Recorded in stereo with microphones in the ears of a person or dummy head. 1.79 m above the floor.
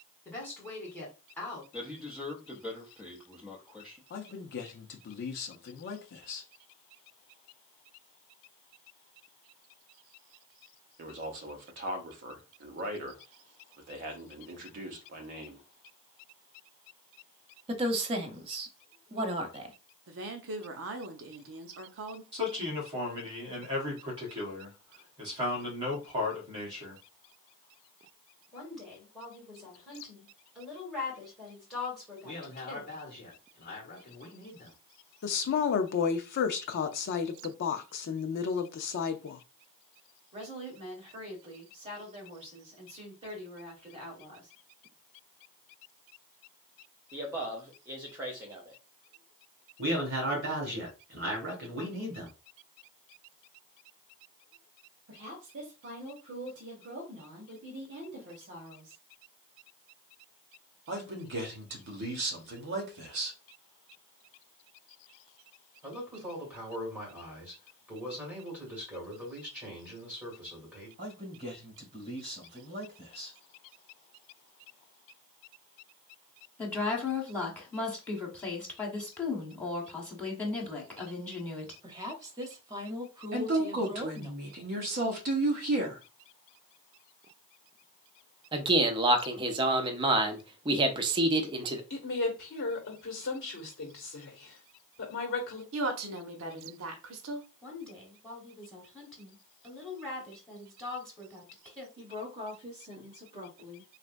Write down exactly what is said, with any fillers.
The best way to get out... That he deserved a better fate was not questioned. I've been getting to believe something like this. There was also a photographer and writer, but they hadn't been introduced by name. But those things, what are they? The Vancouver Island Indians are called... Such uniformity in every particular is found in no part of nature. One day, while he was out hunting, a little rabbit that his dogs were about to kill... We haven't had our baths yet, and I reckon we need them. The smaller boy first caught sight of the box in the middle of the sidewalk. Resolute men hurriedly saddled their horses, and soon thirty were after the outlaws. The above is a tracing of it. We haven't had our baths yet, and I reckon we need them. Perhaps this final cruelty of Grognon would be the end of her sorrows. I've been getting to believe something like this. I looked with all the power of my eyes, but was unable to discover the least change in the surface of the paper. I've been getting to believe something like this. The driver of luck must be replaced by the spoon, or possibly the niblick of ingenuity. Perhaps this final cruelty... And don't go to any meeting yourself, do you hear? Again, locking his arm in mine, we had proceeded into... The... It may appear a presumptuous thing to say, but my recollection... You ought to know me better than that, Crystal. One day, while he was out hunting, a little rabbit that his dogs were about to kill... He broke off his sentence abruptly.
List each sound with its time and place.
0.2 s a woman speaking: 10° left (ahead or behind), 1.5 m
1.7 s a man speaking: 5° right (ahead or behind), 0.5 m
4.1 s a man speaking: 55° left (ahead or behind), 0.8 m
11.0 s a man speaking: 50° right (ahead or behind), 0.6 m
17.7 s a woman speaking: 30° right (ahead or behind), 0.8 m
20.1 s a woman speaking: 70° right (ahead or behind), 0.7 m
22.3 s a man speaking: 30° right (ahead or behind), 1.3 m
28.5 s a woman speaking: centre (ahead or behind), 2 m
32.2 s a man speaking: 45° left (ahead or behind), 1.3 m
35.2 s a woman speaking: 55° left (ahead or behind), 0.6 m
40.3 s a woman speaking: 35° right (ahead or behind), 1.6 m
47.1 s a man speaking: 20° right (ahead or behind), 0.6 m
49.8 s a man speaking: 65° right (ahead or behind), 1.8 m
55.1 s a woman speaking: 60° right (ahead or behind), 1.0 m
60.9 s a man speaking: 65° right (ahead or behind), 0.9 m
65.8 s a man speaking: 10° right (ahead or behind), 2 m
71.0 s a man speaking: 45° right (ahead or behind), 1.9 m
76.6 s a woman speaking: 10° left (ahead or behind), 1.0 m
81.8 s a woman speaking: 20° right (ahead or behind), 0.8 m
83.3 s a woman speaking: 45° right (ahead or behind), 0.8 m
88.5 s a man speaking: 25° right (ahead or behind), 0.5 m
91.9 s a woman speaking: 60° left (ahead or behind), 1.5 m
95.7 s a woman speaking: 80° right, 0.7 m
97.6 s a woman speaking: 5° left (ahead or behind), 1.1 m
102.0 s a woman speaking: 30° right (ahead or behind), 1.2 m